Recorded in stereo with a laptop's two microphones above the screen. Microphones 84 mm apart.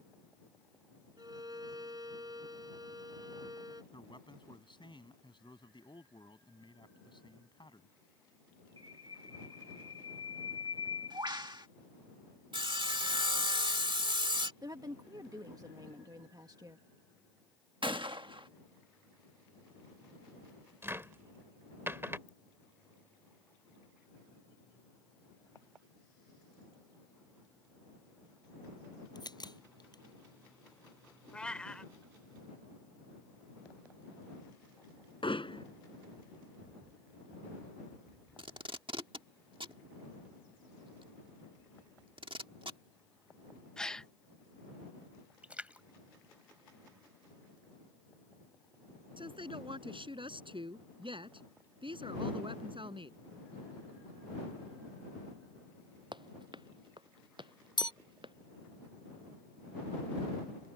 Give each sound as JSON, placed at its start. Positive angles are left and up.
{"t": 1.2, "sound": "a violin", "side_deg": -50}
{"t": 3.9, "sound": "a man speaking", "side_deg": 65}
{"t": 8.8, "sound": "a bird", "side_deg": -60}
{"t": 12.5, "sound": "sawing", "side_deg": -80}
{"t": 14.6, "sound": "a woman speaking", "side_deg": -50}
{"t": 17.8, "sound": "a gunshot", "side_deg": -75}
{"t": 20.8, "sound": "a cupboard door", "side_deg": -30}
{"t": 22.3, "sound": "a ringtone", "side_deg": 35}
{"t": 29.1, "sound": "a crack", "side_deg": 55}
{"t": 31.3, "sound": "a cat meowing", "side_deg": 15}
{"t": 35.2, "sound": "hammering", "side_deg": 80}
{"t": 38.4, "sound": "tape being pulled", "side_deg": -85}
{"t": 43.8, "sound": "a gasp", "side_deg": 10}
{"t": 45.4, "sound": "a splash", "side_deg": -15}
{"t": 49.2, "sound": "a woman speaking", "side_deg": -85}
{"t": 56.1, "sound": "running footsteps", "side_deg": -65}
{"t": 57.8, "sound": "a bell", "side_deg": 70}